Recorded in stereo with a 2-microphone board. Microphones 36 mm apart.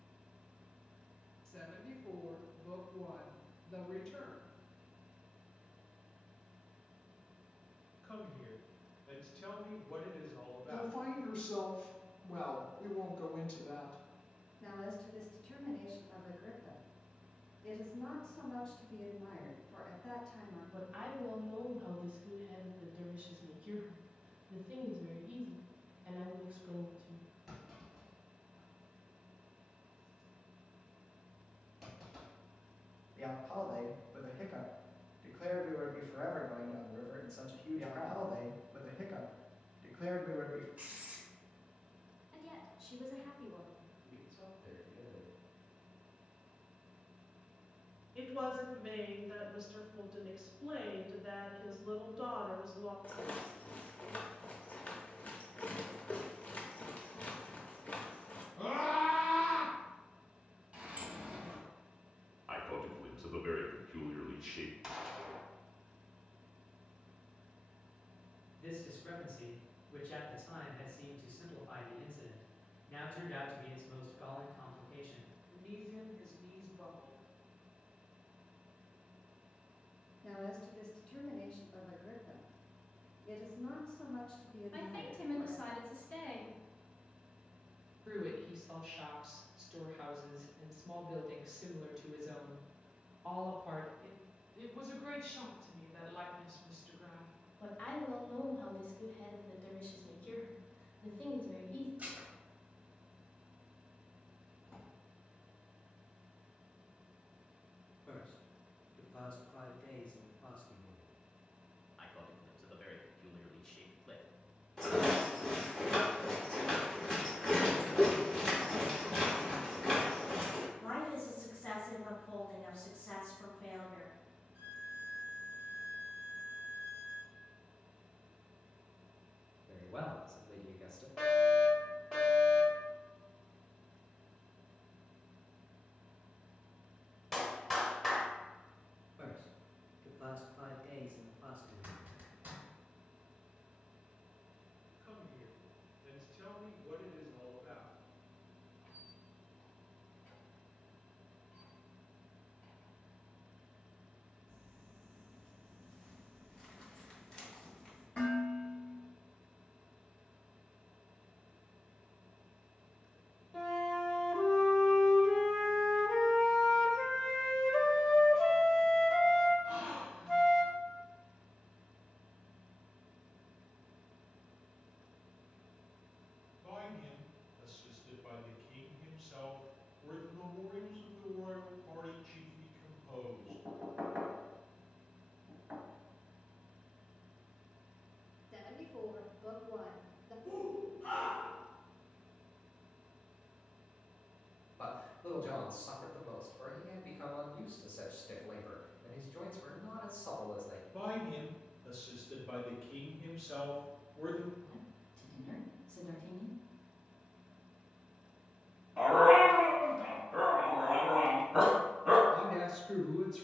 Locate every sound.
1.4 s a woman speaking: 15° left (ahead or behind), 1.0 m
8.0 s a woman speaking: 30° left (ahead or behind), 0.8 m
10.7 s a woman speaking: 30° left (ahead or behind), 1.0 m
14.6 s a woman speaking: 20° left (ahead or behind), 1.1 m
20.7 s a woman speaking: 40° right (ahead or behind), 0.8 m
27.5 s a clunk: 5° left (ahead or behind), 1.6 m
33.1 s a man speaking: 5° left (ahead or behind), 1.5 m
37.8 s a man speaking: 30° right (ahead or behind), 0.9 m
40.8 s writing: 35° right (ahead or behind), 1.0 m
42.3 s a woman speaking: 15° right (ahead or behind), 0.7 m
44.0 s a man speaking: 40° left (ahead or behind), 1.8 m
48.1 s a woman speaking: 20° right (ahead or behind), 0.8 m
53.0 s a rattle: 45° left (ahead or behind), 0.5 m
58.5 s a scream: 50° left (ahead or behind), 1.8 m
60.7 s a sliding door: 35° right (ahead or behind), 1.1 m
62.5 s a man speaking: 15° right (ahead or behind), 0.7 m
64.8 s a gunshot: 15° right (ahead or behind), 0.7 m
68.6 s a man speaking: 40° left (ahead or behind), 1.3 m
75.5 s a woman speaking: 10° left (ahead or behind), 1.7 m
80.2 s a woman speaking: 20° left (ahead or behind), 0.6 m
84.7 s a woman speaking: 45° left (ahead or behind), 1.7 m
88.0 s a woman speaking: 10° right (ahead or behind), 1.2 m
94.0 s a woman speaking: 10° left (ahead or behind), 1.6 m
97.6 s a woman speaking: 40° left (ahead or behind), 1.2 m
102.0 s dishes clattering: 50° right (ahead or behind), 0.6 m
104.7 s a drawer: 25° left (ahead or behind), 1.3 m
108.1 s a man speaking: 35° left (ahead or behind), 1.2 m
112.0 s a man speaking: 15° left (ahead or behind), 0.7 m
114.8 s a rattle: 15° left (ahead or behind), 1.4 m
120.8 s a woman speaking: 45° left (ahead or behind), 1.3 m
124.5 s a violin: 70° right (ahead or behind), 0.8 m
129.7 s a man speaking: 15° left (ahead or behind), 0.8 m
131.2 s a fire alarm: 5° left (ahead or behind), 1.6 m
137.3 s a clap: 5° left (ahead or behind), 0.9 m
139.2 s a man speaking: 45° right (ahead or behind), 1.3 m
141.7 s a zipper: 60° right (ahead or behind), 0.9 m
145.0 s a woman speaking: 20° right (ahead or behind), 1.1 m
148.8 s a squeak: 40° left (ahead or behind), 1.1 m
154.5 s crumpling: 25° left (ahead or behind), 0.9 m
158.2 s dishes clattering: 45° left (ahead or behind), 1.9 m
163.5 s a flute: 10° left (ahead or behind), 0.6 m
169.6 s a gasp: 30° right (ahead or behind), 1.2 m
176.6 s a man speaking: centre (ahead or behind), 1.0 m
183.5 s knocking: 60° right (ahead or behind), 1.3 m
188.5 s a woman speaking: 5° right (ahead or behind), 0.7 m
190.4 s a shout: 50° left (ahead or behind), 1.7 m
194.8 s a man speaking: 45° left (ahead or behind), 1.2 m
200.9 s a man speaking: 10° left (ahead or behind), 1.6 m
204.6 s a woman speaking: 25° left (ahead or behind), 1.1 m
209.0 s a dog barking: 15° right (ahead or behind), 1.2 m
212.3 s a woman speaking: 10° left (ahead or behind), 0.8 m